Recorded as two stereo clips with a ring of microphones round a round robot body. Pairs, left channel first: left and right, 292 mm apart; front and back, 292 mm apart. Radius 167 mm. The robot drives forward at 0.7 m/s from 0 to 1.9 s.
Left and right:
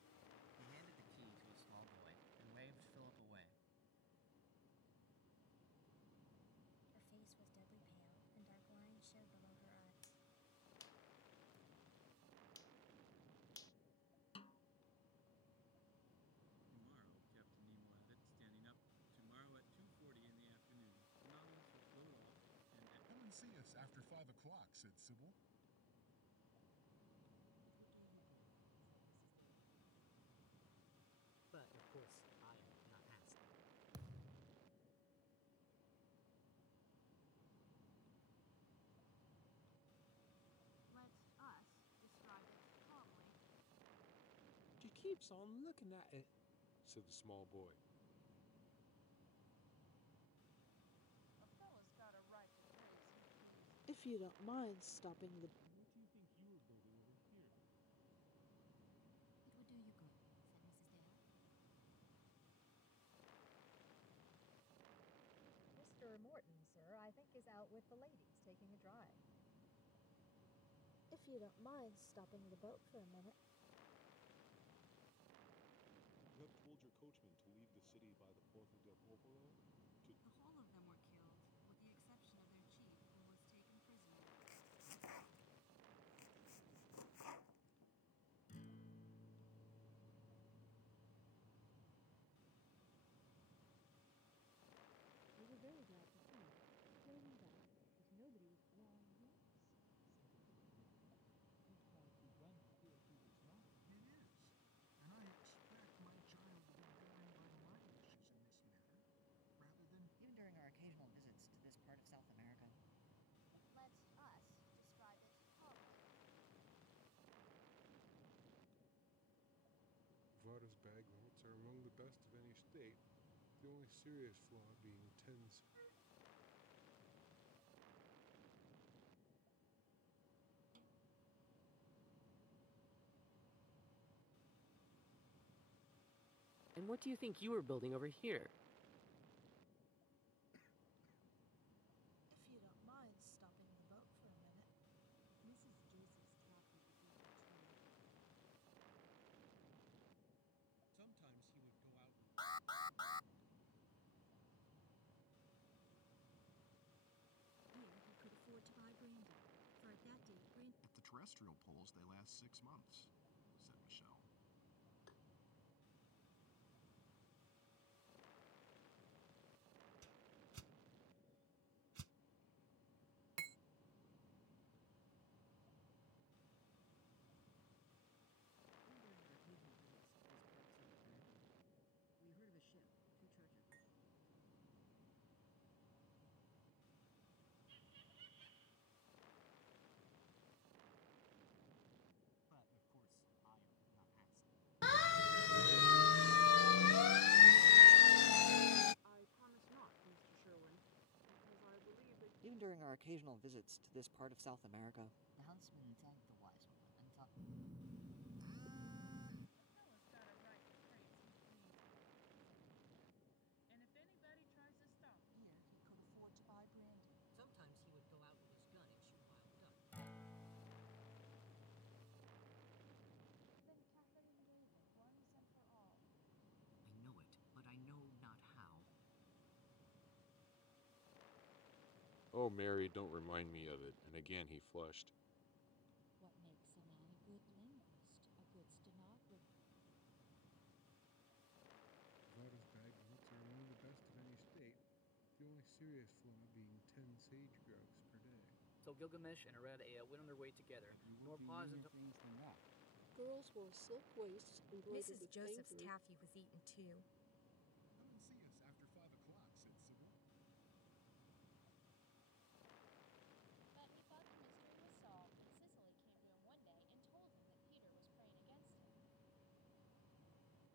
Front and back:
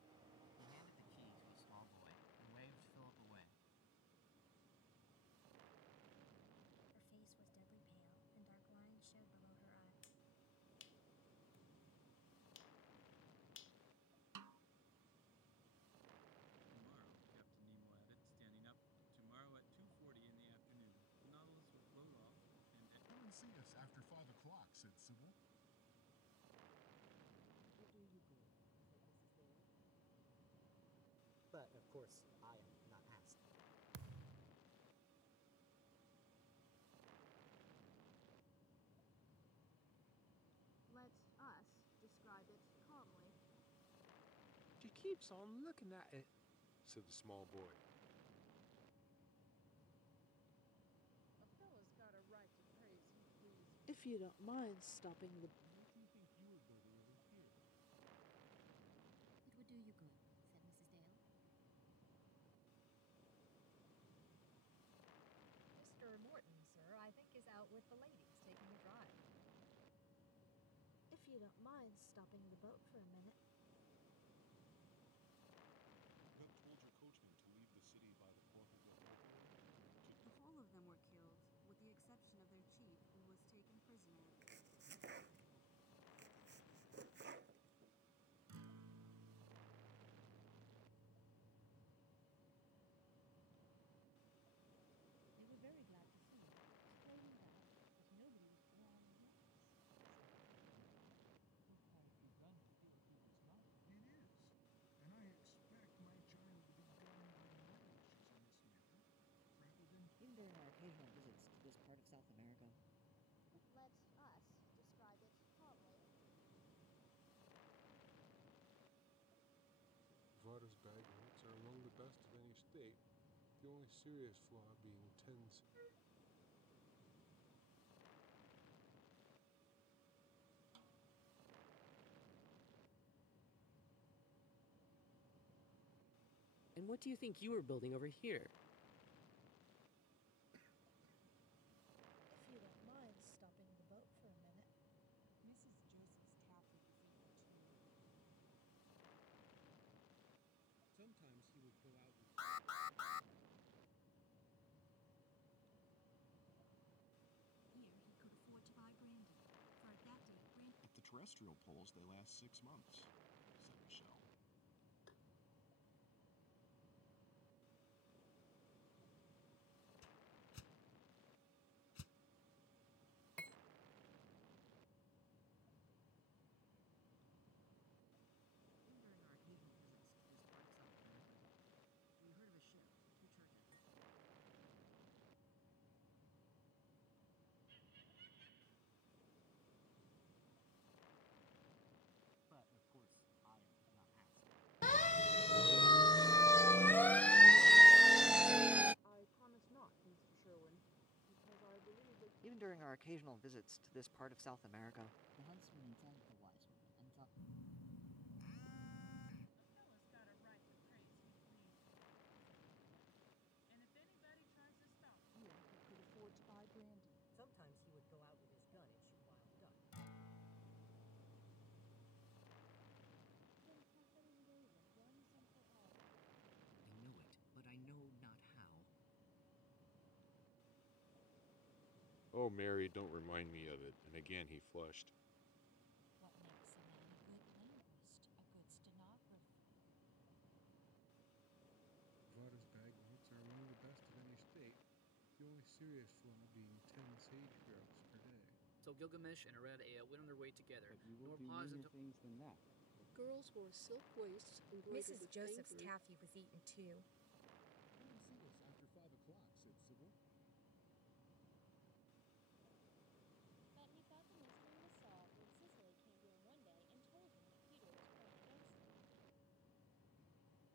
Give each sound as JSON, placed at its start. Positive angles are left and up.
{"t": 0.6, "sound": "a man speaking", "azimuth_deg": -35}
{"t": 6.9, "sound": "a woman speaking", "azimuth_deg": 40}
{"t": 10.0, "sound": "a finger snap", "azimuth_deg": 15}
{"t": 14.3, "sound": "a snare drum", "azimuth_deg": 165}
{"t": 16.7, "sound": "a man speaking", "azimuth_deg": -140}
{"t": 23.1, "sound": "a man speaking", "azimuth_deg": -45}
{"t": 27.7, "sound": "a woman speaking", "azimuth_deg": -95}
{"t": 31.5, "sound": "a man speaking", "azimuth_deg": 105}
{"t": 33.9, "sound": "a thud", "azimuth_deg": -165}
{"t": 40.9, "sound": "a woman speaking", "azimuth_deg": 80}
{"t": 44.8, "sound": "a man speaking", "azimuth_deg": 80}
{"t": 51.4, "sound": "a woman speaking", "azimuth_deg": -115}
{"t": 53.9, "sound": "a woman speaking", "azimuth_deg": 40}
{"t": 55.6, "sound": "a man speaking", "azimuth_deg": -140}
{"t": 59.5, "sound": "a woman speaking", "azimuth_deg": 125}
{"t": 65.8, "sound": "a woman speaking", "azimuth_deg": 170}
{"t": 71.1, "sound": "a woman speaking", "azimuth_deg": 15}
{"t": 76.3, "sound": "a man speaking", "azimuth_deg": 180}
{"t": 80.2, "sound": "a woman speaking", "azimuth_deg": 80}
{"t": 84.4, "sound": "chopping", "azimuth_deg": 125}
{"t": 88.5, "sound": "a guitar", "azimuth_deg": 155}
{"t": 95.4, "sound": "a woman speaking", "azimuth_deg": -170}
{"t": 98.7, "sound": "a woman speaking", "azimuth_deg": 180}
{"t": 103.9, "sound": "a man speaking", "azimuth_deg": -60}
{"t": 110.2, "sound": "a man speaking", "azimuth_deg": -105}
{"t": 113.7, "sound": "a woman speaking", "azimuth_deg": -80}
{"t": 120.4, "sound": "a man speaking", "azimuth_deg": -120}
{"t": 125.7, "sound": "a flute", "azimuth_deg": -115}
{"t": 130.8, "sound": "a snare drum", "azimuth_deg": -155}
{"t": 136.8, "sound": "a man speaking", "azimuth_deg": -10}
{"t": 140.5, "sound": "a cough", "azimuth_deg": 140}
{"t": 142.3, "sound": "a woman speaking", "azimuth_deg": -120}
{"t": 145.4, "sound": "a woman speaking", "azimuth_deg": -145}
{"t": 150.9, "sound": "a man speaking", "azimuth_deg": -115}
{"t": 152.4, "sound": "an alarm", "azimuth_deg": 15}
{"t": 157.7, "sound": "a woman speaking", "azimuth_deg": -40}
{"t": 160.8, "sound": "a man speaking", "azimuth_deg": 65}
{"t": 165.1, "sound": "tapping", "azimuth_deg": 50}
{"t": 170.0, "sound": "a whoosh", "azimuth_deg": -50}
{"t": 173.4, "sound": "cutlery clinking", "azimuth_deg": -85}
{"t": 178.9, "sound": "a man speaking", "azimuth_deg": 155}
{"t": 183.7, "sound": "cutlery clinking", "azimuth_deg": -105}
{"t": 187.7, "sound": "laughter", "azimuth_deg": -120}
{"t": 192.5, "sound": "a man speaking", "azimuth_deg": 95}
{"t": 194.8, "sound": "a siren", "azimuth_deg": 55}
{"t": 199.0, "sound": "a woman speaking", "azimuth_deg": -75}
{"t": 202.4, "sound": "a man speaking", "azimuth_deg": -80}
{"t": 205.4, "sound": "a man speaking", "azimuth_deg": -105}
{"t": 207.4, "sound": "a phone buzzing", "azimuth_deg": -15}
{"t": 209.6, "sound": "a woman speaking", "azimuth_deg": 45}
{"t": 215.3, "sound": "a woman speaking", "azimuth_deg": -90}
{"t": 217.3, "sound": "a man speaking", "azimuth_deg": -80}
{"t": 219.9, "sound": "a guitar", "azimuth_deg": 5}
{"t": 223.6, "sound": "a woman speaking", "azimuth_deg": -110}
{"t": 226.8, "sound": "a man speaking", "azimuth_deg": 60}
{"t": 232.3, "sound": "a man speaking", "azimuth_deg": 35}
{"t": 236.2, "sound": "a woman speaking", "azimuth_deg": -165}
{"t": 242.3, "sound": "a man speaking", "azimuth_deg": 145}
{"t": 248.8, "sound": "a man speaking", "azimuth_deg": 170}
{"t": 250.9, "sound": "a man speaking", "azimuth_deg": -85}
{"t": 253.2, "sound": "a woman speaking", "azimuth_deg": -150}
{"t": 254.9, "sound": "a woman speaking", "azimuth_deg": 130}
{"t": 258.0, "sound": "a man speaking", "azimuth_deg": -75}
{"t": 263.8, "sound": "a woman speaking", "azimuth_deg": -105}